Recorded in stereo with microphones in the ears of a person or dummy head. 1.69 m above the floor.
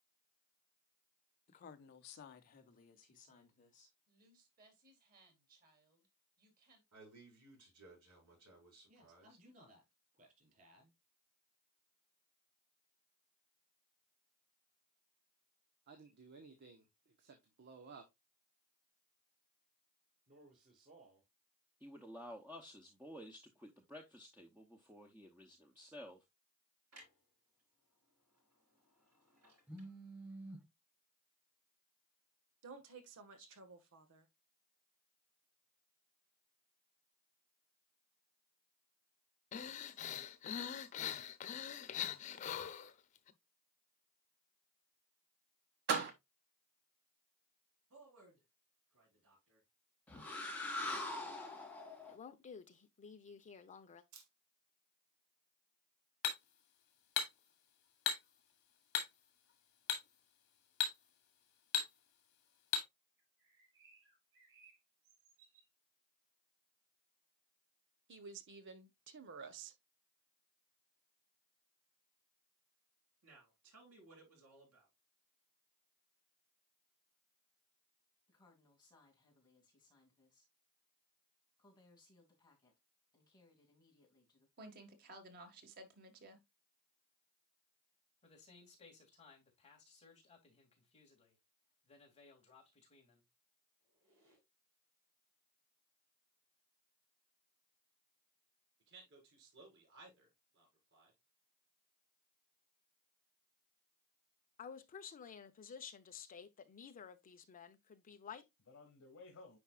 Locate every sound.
1.5 s a woman speaking: 35° left (ahead or behind), 0.7 m
4.1 s a woman speaking: 45° right (ahead or behind), 3 m
6.9 s a man speaking: 85° right, 5 m
8.9 s a man speaking: 40° right (ahead or behind), 4.5 m
15.9 s a man speaking: 55° right (ahead or behind), 1.0 m
20.3 s a man speaking: 40° right (ahead or behind), 1.6 m
21.8 s a man speaking: 10° right (ahead or behind), 0.7 m
26.9 s a clunk: 75° right (ahead or behind), 6 m
29.7 s a phone buzzing: 10° right (ahead or behind), 1.2 m
32.6 s a woman speaking: 70° right (ahead or behind), 1.6 m
39.5 s breathing: 40° left (ahead or behind), 0.7 m
45.9 s a door slam: 50° right (ahead or behind), 0.8 m
47.9 s a man speaking: 75° right (ahead or behind), 4 m
50.1 s a whoosh: 10° left (ahead or behind), 1.6 m
52.0 s a woman speaking: 35° left (ahead or behind), 0.8 m
54.1 s a camera shutter: 80° right, 2 m
56.2 s hammering: 55° left (ahead or behind), 1.9 m
63.2 s a bird: 55° right (ahead or behind), 4.5 m
68.1 s a woman speaking: 65° right (ahead or behind), 1.0 m
73.2 s a woman speaking: 70° right (ahead or behind), 5.5 m
78.3 s a woman speaking: 20° left (ahead or behind), 2.5 m
84.6 s a woman speaking: 45° right (ahead or behind), 1.7 m
88.2 s a man speaking: 30° left (ahead or behind), 2.5 m
93.8 s a squeak: 75° right (ahead or behind), 4.5 m
98.8 s a man speaking: 55° right (ahead or behind), 5 m
104.6 s a woman speaking: 40° left (ahead or behind), 0.8 m
108.6 s a man speaking: 70° left (ahead or behind), 1.8 m